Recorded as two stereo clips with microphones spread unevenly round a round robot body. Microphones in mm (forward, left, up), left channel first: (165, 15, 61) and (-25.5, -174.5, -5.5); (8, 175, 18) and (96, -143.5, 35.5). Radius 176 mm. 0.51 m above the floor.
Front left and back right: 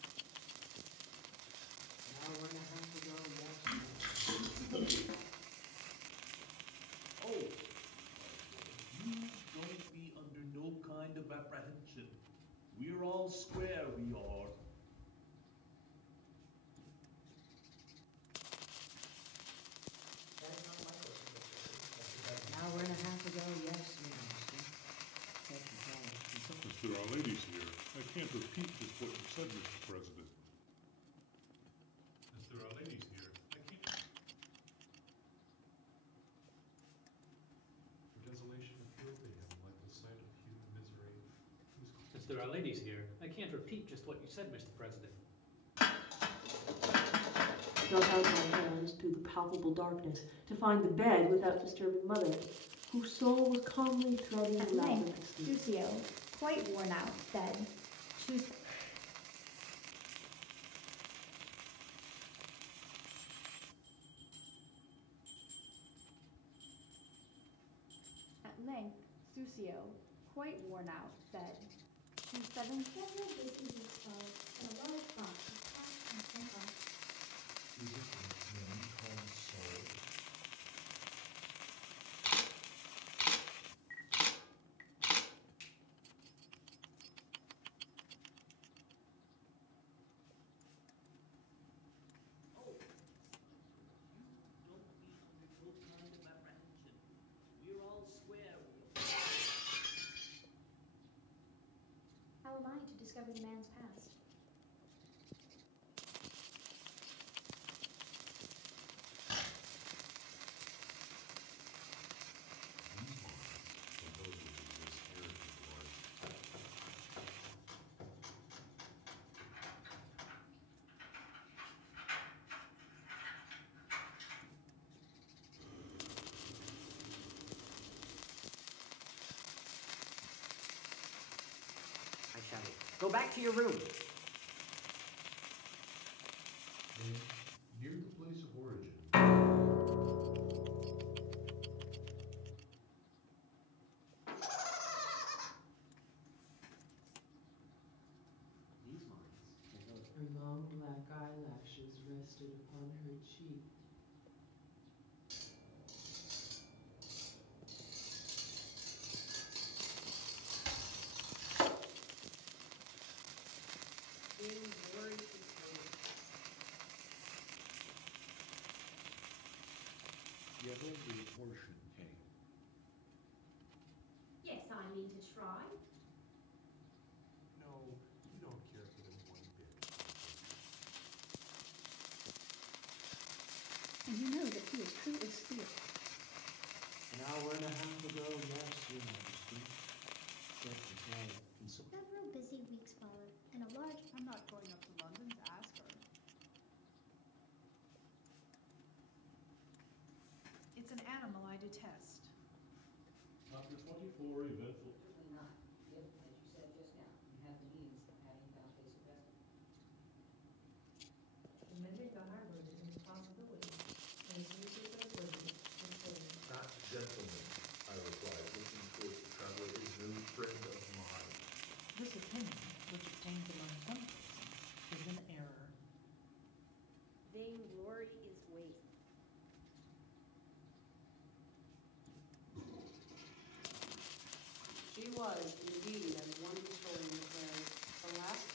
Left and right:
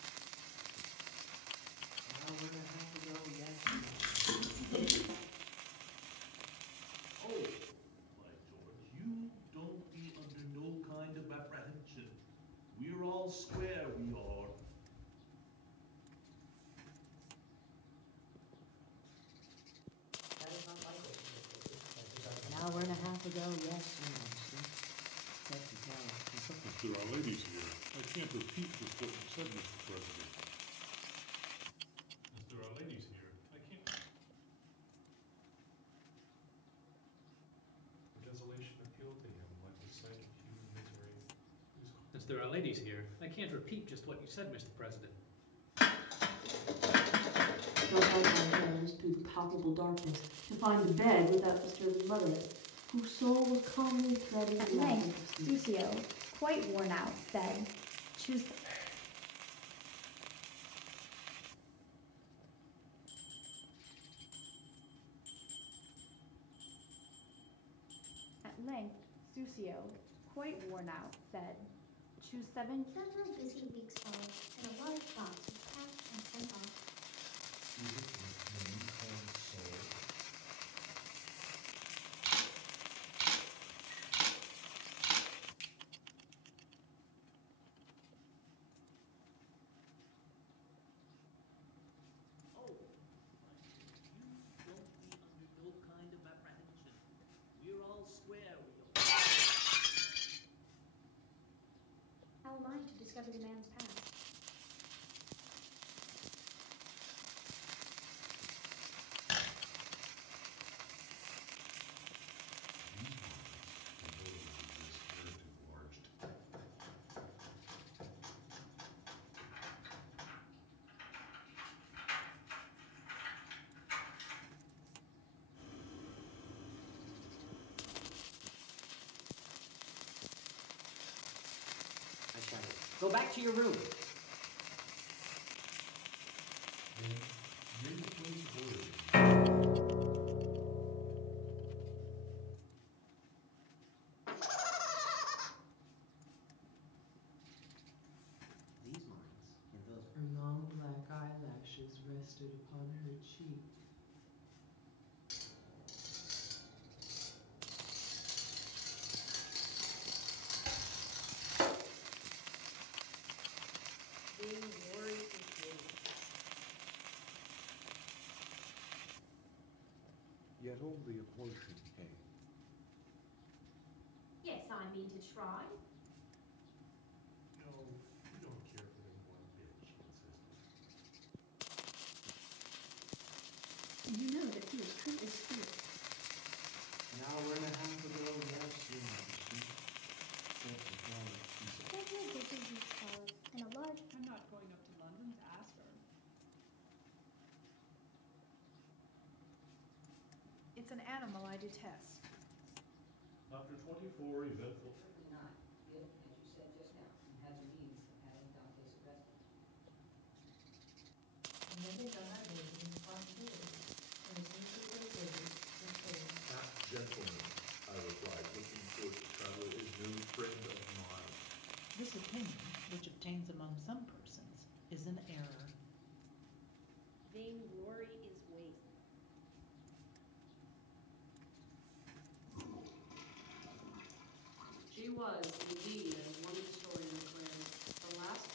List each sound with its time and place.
2.1 s a woman speaking: 25° right, 1.6 m; by 4.6 s 160° left, 2.0 m
3.7 s crushing: 140° left, 1.1 m
5.1 s a snare drum: 10° right, 0.8 m
7.2 s a man speaking: 100° right, 1.1 m
13.5 s a bird: 65° left, 2.5 m
20.4 s a man speaking: 105° left, 3 m
22.4 s a woman speaking: 85° left, 0.8 m
26.6 s a man speaking: 20° right, 0.7 m
32.3 s a man speaking: straight ahead, 3.5 m
33.9 s a camera shutter: 25° right, 0.6 m
38.1 s a man speaking: 55° left, 2.5 m
42.1 s a man speaking: 145° left, 0.9 m
45.8 s dishes clattering: 65° left, 0.6 m
47.9 s a woman speaking: 70° right, 1.3 m
54.6 s a woman speaking: 175° right, 1.0 m
58.6 s whispering: 165° left, 1.8 m
63.1 s a bell: 150° left, 4 m
68.4 s a woman speaking: straight behind, 0.7 m
73.0 s a woman speaking: 115° left, 2.5 m
77.8 s a man speaking: 10° left, 3 m
82.2 s a camera shutter: 35° right, 1.1 m
85.6 s a finger snap: 105° left, 2.5 m
92.5 s a man speaking: 95° left, 1.0 m
99.0 s breaking glass: 115° left, 0.5 m
102.4 s a woman speaking: 165° right, 1.4 m
109.3 s a camera shutter: 120° left, 1.3 m
112.8 s a man speaking: 20° right, 1.8 m
116.2 s chopping: 20° left, 3 m
119.4 s keys jangling: 115° left, 3.5 m
125.5 s boiling: 160° left, 1.0 m
132.3 s a man speaking: 130° right, 0.8 m
136.9 s a man speaking: straight behind, 1.6 m
139.1 s a piano: 40° left, 0.5 m
144.3 s laughter: 100° left, 1.2 m
148.7 s a man speaking: 130° left, 0.8 m
150.2 s a woman speaking: 110° left, 1.0 m
155.3 s a clink: 165° left, 1.2 m
160.7 s chopping: 140° right, 0.9 m
164.3 s a woman speaking: 25° left, 1.5 m
166.1 s a dropped coin: 55° left, 0.8 m
170.6 s a man speaking: 45° left, 0.7 m
174.4 s a woman speaking: 105° left, 2.5 m
177.5 s a man speaking: 40° right, 1.8 m
184.1 s a woman speaking: 70° right, 0.7 m
187.1 s a woman speaking: 45° right, 1.0 m
191.9 s a woman speaking: 60° left, 0.8 m
194.1 s a woman speaking: 60° right, 0.9 m
200.8 s a woman speaking: 20° left, 1.1 m
203.5 s a man speaking: 170° left, 4 m
205.0 s a man speaking: 125° left, 4 m
211.7 s a woman speaking: 120° left, 4 m
216.5 s a man speaking: 155° left, 1.4 m
221.9 s a woman speaking: 125° left, 0.8 m
227.3 s a woman speaking: 120° right, 0.7 m
232.5 s a toilet flushing: 140° left, 1.1 m
234.9 s a woman speaking: 25° right, 3 m